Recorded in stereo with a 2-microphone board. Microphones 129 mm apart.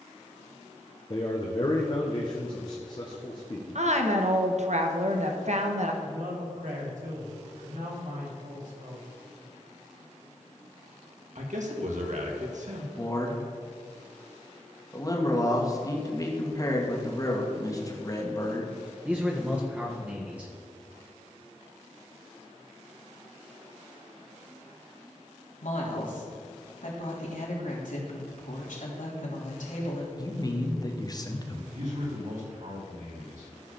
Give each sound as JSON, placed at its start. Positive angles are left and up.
{"t": 1.1, "sound": "a man speaking", "side_deg": 35, "distance_m": 1.3}
{"t": 3.8, "sound": "a woman speaking", "side_deg": -60, "distance_m": 1.4}
{"t": 6.0, "sound": "a man speaking", "side_deg": -75, "distance_m": 3.5}
{"t": 11.3, "sound": "a man speaking", "side_deg": -70, "distance_m": 2.0}
{"t": 13.0, "sound": "a man speaking", "side_deg": 25, "distance_m": 2.0}
{"t": 19.1, "sound": "a man speaking", "side_deg": -10, "distance_m": 1.5}
{"t": 25.6, "sound": "a woman speaking", "side_deg": 80, "distance_m": 3.5}
{"t": 30.2, "sound": "a man speaking", "side_deg": 30, "distance_m": 1.4}
{"t": 31.7, "sound": "a man speaking", "side_deg": -80, "distance_m": 4.5}